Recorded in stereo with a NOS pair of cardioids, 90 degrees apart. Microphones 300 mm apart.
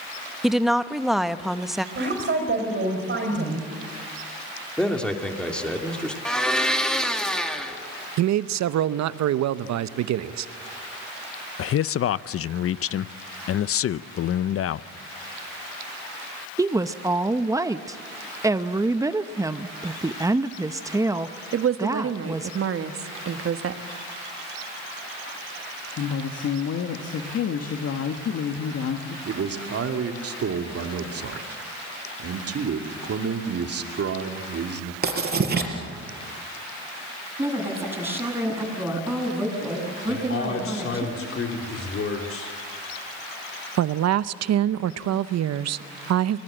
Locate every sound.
0.4 s a woman speaking: straight ahead, 1.1 m
1.9 s a woman speaking: 40° right, 5.5 m
4.8 s a man speaking: 5° left, 3 m
6.2 s a blender: straight ahead, 2.5 m
8.2 s a man speaking: 65° right, 0.8 m
11.6 s a man speaking: 50° left, 0.6 m
16.6 s a woman speaking: 10° right, 0.7 m
21.5 s a woman speaking: 45° right, 1.4 m
26.0 s a woman speaking: 55° left, 1.6 m
29.2 s a man speaking: 50° right, 2.5 m
35.0 s writing: 35° right, 5 m
37.4 s a woman speaking: 5° right, 8.5 m
40.1 s a man speaking: 45° left, 4 m
43.8 s a woman speaking: 60° right, 0.8 m